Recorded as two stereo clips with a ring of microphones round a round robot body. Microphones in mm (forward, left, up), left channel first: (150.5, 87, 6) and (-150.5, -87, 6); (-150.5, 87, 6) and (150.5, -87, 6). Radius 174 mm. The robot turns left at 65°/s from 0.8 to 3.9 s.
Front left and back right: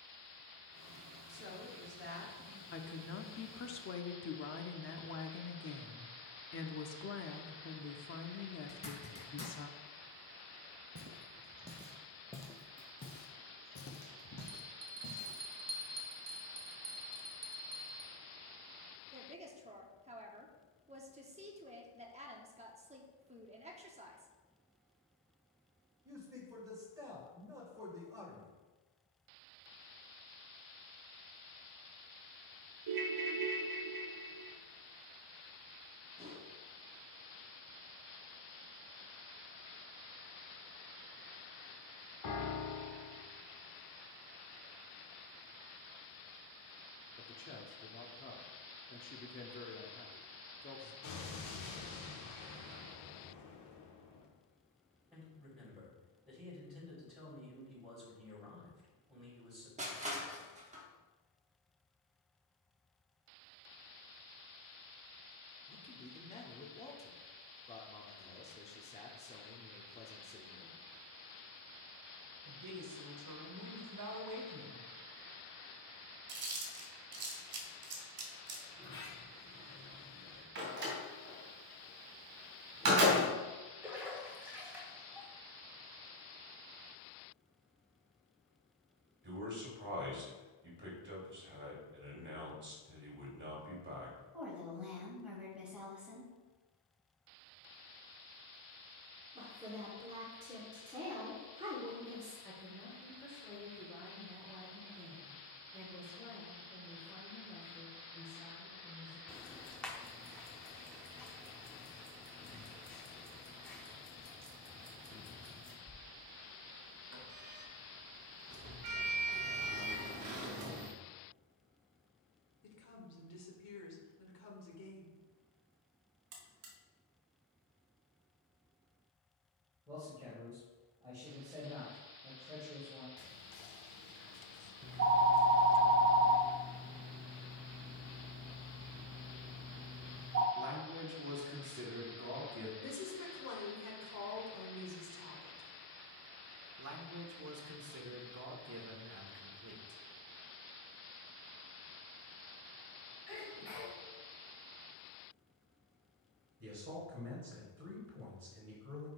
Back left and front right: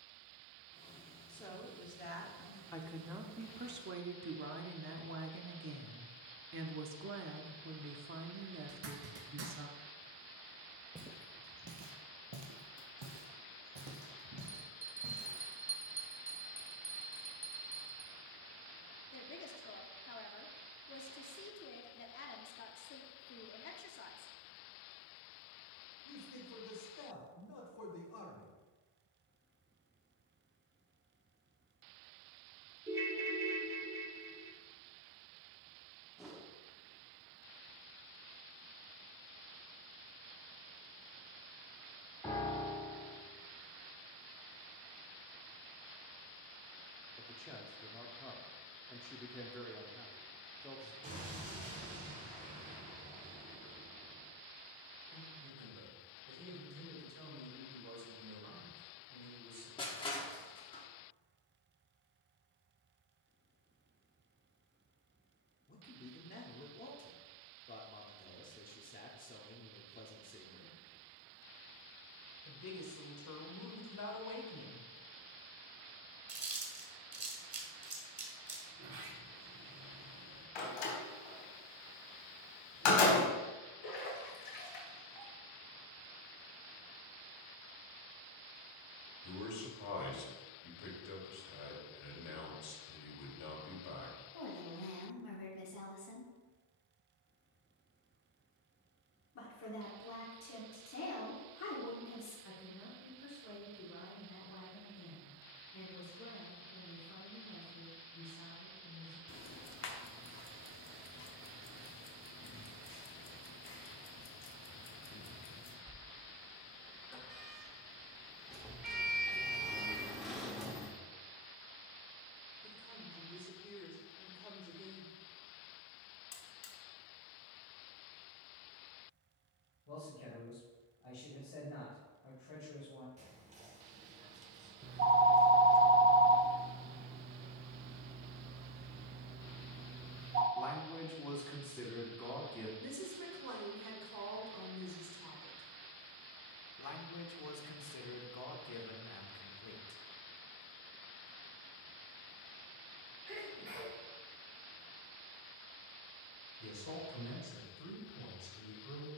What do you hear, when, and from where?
1.3 s a woman speaking: 125° right, 1.2 m; by 2.6 s 150° left, 1.2 m
2.7 s a woman speaking: 75° left, 0.7 m; by 9.7 s straight ahead, 0.7 m
8.7 s a zipper: 45° right, 2 m
10.9 s footsteps: 105° right, 1.0 m; by 15.4 s 10° right, 2.5 m
14.4 s a bell: 110° right, 0.6 m
19.1 s a woman speaking: 155° left, 0.8 m
26.1 s a man speaking: 130° left, 2.5 m
32.9 s a ringtone: 110° right, 0.6 m
36.2 s a whoosh: 120° right, 1.1 m
42.2 s a piano: 70° left, 1.0 m
47.2 s a man speaking: 65° left, 1.0 m
51.0 s an explosion: 30° left, 1.7 m
55.1 s a man speaking: 65° right, 3.5 m
59.8 s crushing: 165° right, 1.1 m
65.7 s a man speaking: 95° left, 1.0 m
72.5 s a woman speaking: 175° left, 1.7 m
76.3 s chewing: 100° right, 1.5 m
78.7 s a sliding door: 45° right, 2 m
80.5 s a door slam: 160° left, 2.5 m
83.8 s a splash: 125° left, 2.5 m
89.2 s a man speaking: 155° left, 2.5 m
94.3 s a woman speaking: 125° left, 3 m
99.3 s a woman speaking: 140° left, 1.5 m
102.4 s a woman speaking: 105° left, 2.0 m
109.3 s ticking: 115° left, 0.9 m
115.9 s a sliding door: 120° right, 1.2 m
122.6 s a woman speaking: 65° left, 1.7 m
126.3 s a buzzer: 165° left, 1.4 m
129.9 s a man speaking: 130° left, 2 m
133.2 s whispering: 40° left, 1.1 m
134.8 s a phone ringing: 90° right, 0.8 m
140.6 s a man speaking: 130° right, 1.4 m
142.8 s a woman speaking: 5° right, 1.8 m
146.8 s a man speaking: 170° left, 1.1 m
153.3 s a sneeze: 30° left, 3 m
156.6 s a man speaking: 155° left, 3 m